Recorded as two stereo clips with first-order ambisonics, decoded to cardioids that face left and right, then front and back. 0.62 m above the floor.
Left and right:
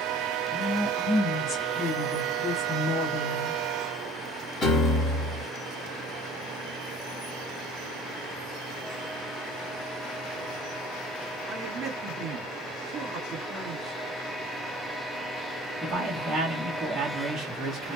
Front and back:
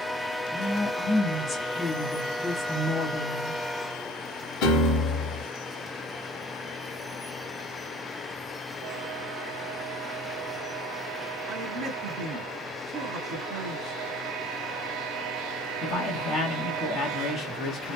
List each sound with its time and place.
0.5 s a woman speaking: 50° left, 0.8 m
4.6 s a piano: 30° left, 1.2 m
11.5 s a man speaking: 130° right, 1.0 m
15.8 s a man speaking: 30° right, 1.0 m